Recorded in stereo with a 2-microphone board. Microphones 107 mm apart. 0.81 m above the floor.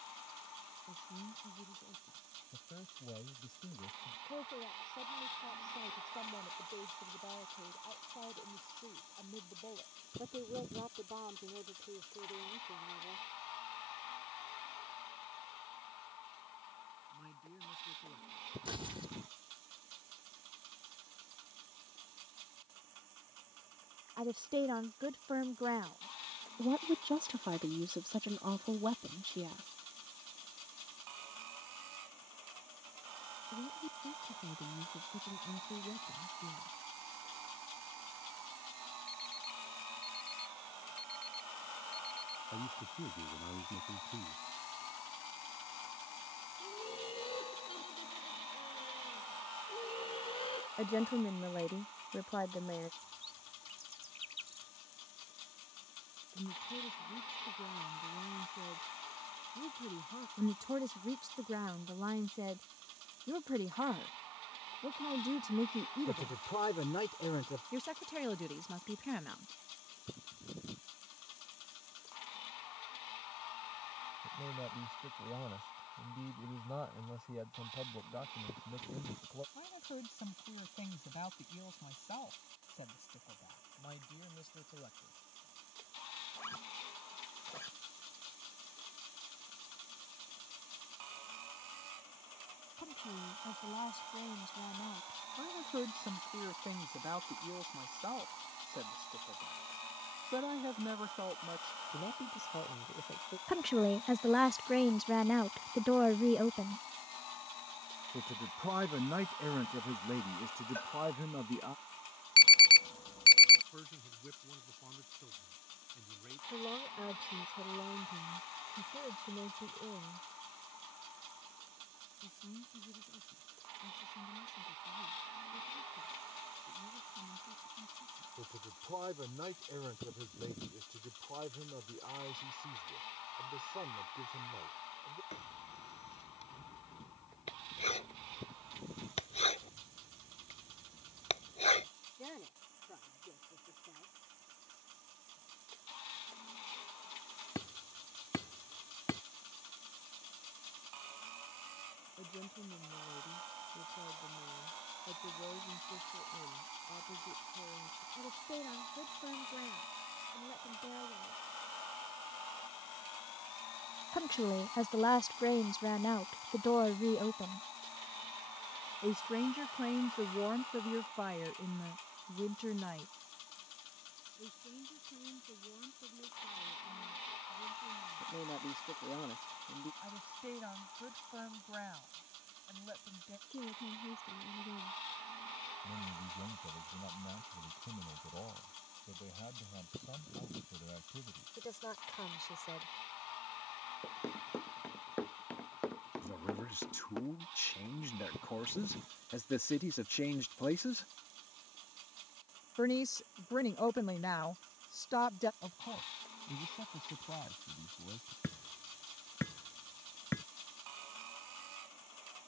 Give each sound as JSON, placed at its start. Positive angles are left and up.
{"t": 0.9, "sound": "a woman speaking", "side_deg": 85}
{"t": 2.5, "sound": "a man speaking", "side_deg": 45}
{"t": 4.2, "sound": "a woman speaking", "side_deg": 40}
{"t": 10.2, "sound": "a woman speaking", "side_deg": -55}
{"t": 17.1, "sound": "a man speaking", "side_deg": 0}
{"t": 18.6, "sound": "tearing paper", "side_deg": -50}
{"t": 24.2, "sound": "a woman speaking", "side_deg": -45}
{"t": 26.6, "sound": "a woman speaking", "side_deg": -45}
{"t": 33.5, "sound": "a woman speaking", "side_deg": 70}
{"t": 39.1, "sound": "an alarm", "side_deg": 10}
{"t": 42.5, "sound": "a man speaking", "side_deg": 55}
{"t": 46.6, "sound": "laughter", "side_deg": 55}
{"t": 50.8, "sound": "a woman speaking", "side_deg": 20}
{"t": 53.0, "sound": "a bird", "side_deg": -65}
{"t": 56.4, "sound": "a woman speaking", "side_deg": 55}
{"t": 60.4, "sound": "a woman speaking", "side_deg": -35}
{"t": 66.1, "sound": "a man speaking", "side_deg": 55}
{"t": 67.7, "sound": "a woman speaking", "side_deg": 0}
{"t": 74.2, "sound": "a man speaking", "side_deg": -5}
{"t": 79.5, "sound": "a woman speaking", "side_deg": 75}
{"t": 83.8, "sound": "a man speaking", "side_deg": 50}
{"t": 86.3, "sound": "a zipper", "side_deg": 25}
{"t": 92.8, "sound": "a woman speaking", "side_deg": 60}
{"t": 95.4, "sound": "a woman speaking", "side_deg": -45}
{"t": 101.9, "sound": "a man speaking", "side_deg": 85}
{"t": 103.5, "sound": "a woman speaking", "side_deg": 0}
{"t": 108.1, "sound": "a man speaking", "side_deg": -25}
{"t": 110.8, "sound": "a cowbell", "side_deg": 20}
{"t": 112.4, "sound": "an alarm", "side_deg": 45}
{"t": 113.7, "sound": "a man speaking", "side_deg": 5}
{"t": 116.5, "sound": "a woman speaking", "side_deg": -10}
{"t": 122.2, "sound": "a woman speaking", "side_deg": 35}
{"t": 128.4, "sound": "a man speaking", "side_deg": -50}
{"t": 135.3, "sound": "writing", "side_deg": 75}
{"t": 142.2, "sound": "a woman speaking", "side_deg": 5}
{"t": 147.6, "sound": "hammering", "side_deg": 35}
{"t": 152.2, "sound": "a woman speaking", "side_deg": 55}
{"t": 158.2, "sound": "a woman speaking", "side_deg": 40}
{"t": 164.1, "sound": "a woman speaking", "side_deg": 35}
{"t": 169.0, "sound": "a woman speaking", "side_deg": -5}
{"t": 174.4, "sound": "a woman speaking", "side_deg": 60}
{"t": 178.2, "sound": "a man speaking", "side_deg": 35}
{"t": 180.0, "sound": "a woman speaking", "side_deg": -15}
{"t": 183.5, "sound": "a woman speaking", "side_deg": 65}
{"t": 185.8, "sound": "a man speaking", "side_deg": 80}
{"t": 191.6, "sound": "a woman speaking", "side_deg": 35}
{"t": 194.0, "sound": "running footsteps", "side_deg": 25}
{"t": 196.2, "sound": "a man speaking", "side_deg": 20}
{"t": 202.8, "sound": "a woman speaking", "side_deg": 30}
{"t": 205.6, "sound": "a man speaking", "side_deg": 45}
{"t": 208.4, "sound": "hammering", "side_deg": 25}